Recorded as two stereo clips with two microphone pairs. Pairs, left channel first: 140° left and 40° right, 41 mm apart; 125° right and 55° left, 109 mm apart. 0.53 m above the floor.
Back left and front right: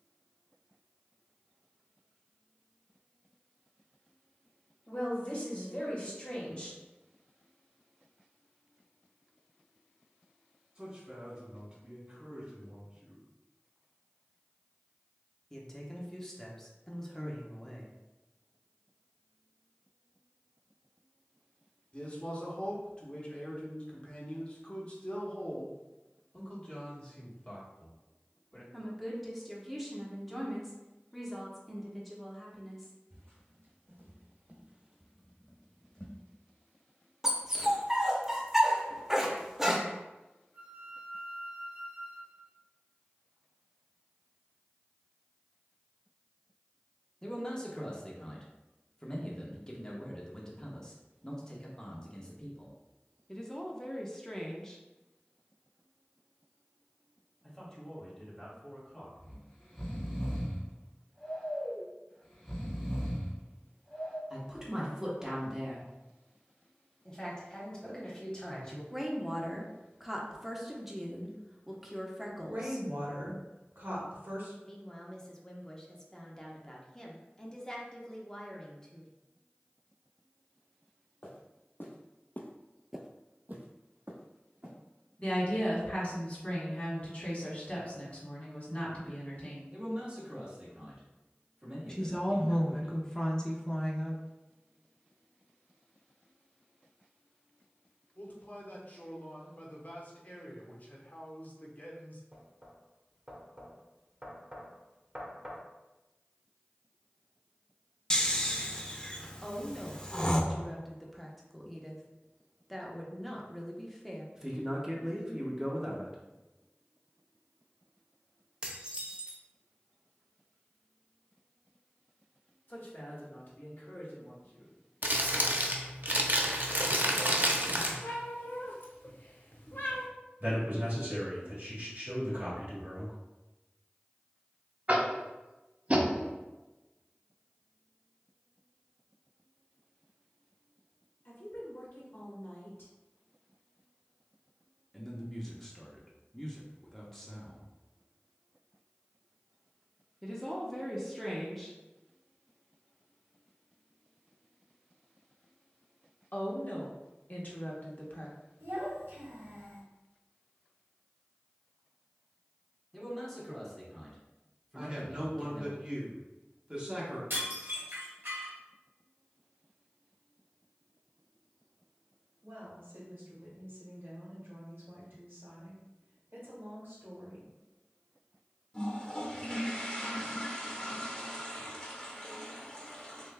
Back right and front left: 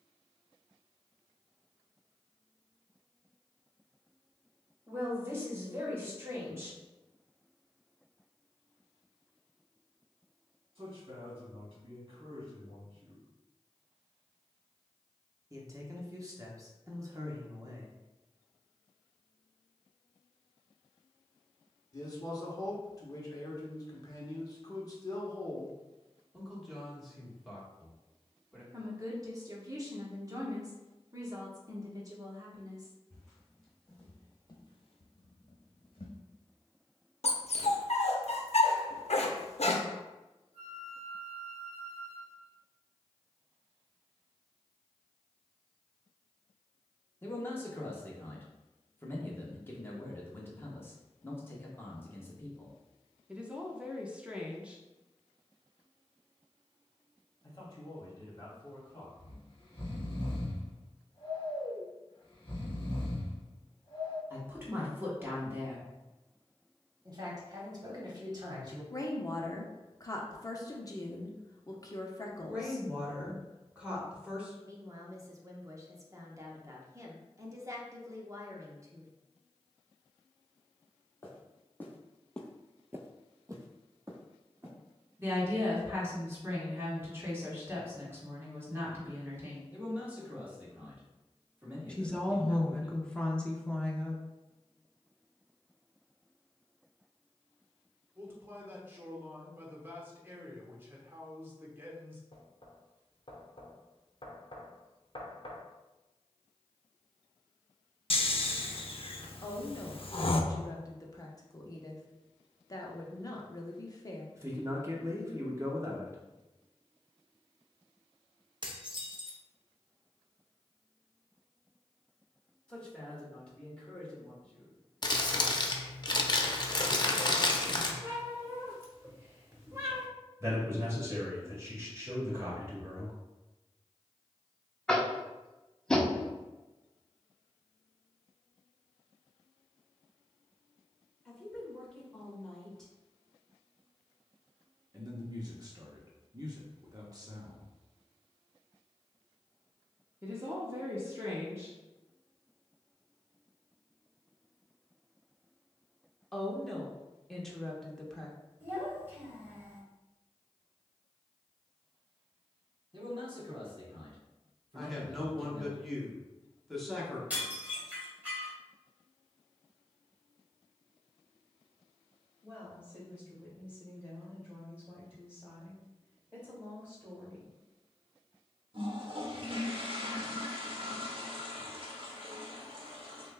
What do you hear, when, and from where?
4.9 s a woman speaking: 110° left, 1.3 m
10.8 s a man speaking: 25° left, 2.0 m
15.5 s a man speaking: 80° left, 0.8 m
21.9 s a man speaking: 165° right, 1.0 m
26.3 s a man speaking: 145° left, 1.4 m
28.7 s a woman speaking: 60° left, 1.0 m
33.1 s footsteps: 30° right, 2.0 m; by 36.2 s 165° right, 1.7 m
37.2 s a dog barking: 120° right, 0.5 m
40.5 s a flute: 30° left, 1.5 m
47.2 s a man speaking: 170° right, 0.7 m
53.3 s a woman speaking: 115° left, 0.6 m
57.4 s a man speaking: 145° right, 1.6 m
59.2 s snoring: 145° right, 1.5 m
64.3 s a woman speaking: 15° left, 1.2 m
67.0 s a man speaking: 85° left, 1.3 m
68.9 s a woman speaking: 115° right, 0.7 m
72.5 s a woman speaking: 20° right, 1.4 m
74.6 s a woman speaking: 85° left, 0.7 m
81.2 s footsteps: 165° left, 1.9 m; by 84.8 s 5° right, 2 m
85.2 s a woman speaking: 110° left, 1.5 m
89.7 s a man speaking: 5° right, 1.5 m
91.9 s a woman speaking: 170° left, 0.7 m
98.2 s a man speaking: 120° left, 1.1 m
102.3 s knocking: 105° right, 0.9 m
108.1 s snoring: 150° right, 0.5 m
109.4 s a woman speaking: 130° right, 0.7 m
114.3 s a man speaking: 35° left, 0.8 m
118.6 s dishes clattering: 25° left, 0.7 m
122.7 s a man speaking: 160° left, 1.5 m
125.0 s crumpling: 75° right, 0.6 m
128.0 s a cat meowing: 120° left, 0.9 m
130.4 s a man speaking: 5° right, 1.7 m
134.9 s tapping: 45° right, 0.6 m
141.2 s a woman speaking: 155° left, 1.4 m
144.9 s a man speaking: 70° left, 0.7 m
150.2 s a woman speaking: 55° left, 0.8 m
156.3 s a woman speaking: 150° left, 0.9 m
158.6 s a child speaking: 15° right, 1.7 m
162.9 s a man speaking: 60° left, 1.4 m
164.8 s a man speaking: 35° right, 1.0 m
167.3 s dishes clattering: 20° right, 1.9 m
172.4 s a woman speaking: 25° right, 1.8 m
178.7 s a toilet flushing: 75° left, 0.9 m